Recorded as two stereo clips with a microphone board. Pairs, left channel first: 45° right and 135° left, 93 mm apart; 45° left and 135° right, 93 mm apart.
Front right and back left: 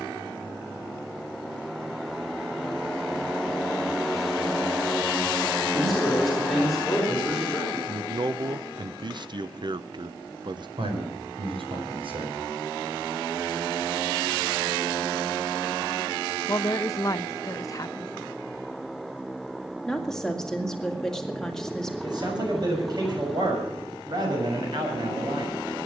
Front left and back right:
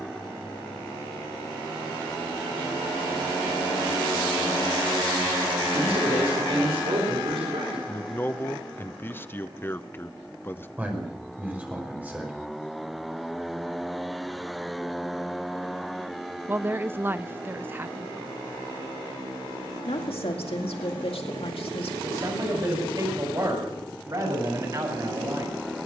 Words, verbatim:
Noble and bestial character by the climate, News Pumpkin said. While there is life, there is happiness. Not the substance with which the consciousness... It sounds like a bit of a fateful word, rather than an out-and-out lie.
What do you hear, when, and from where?
5.7 s a man speaking: 135° right, 4.5 m
7.9 s a man speaking: 110° left, 0.7 m
10.8 s a man speaking: 155° left, 5.5 m
16.5 s a woman speaking: 80° right, 0.5 m
19.9 s a woman speaking: 40° left, 2.0 m
22.0 s a man speaking: 175° left, 6.5 m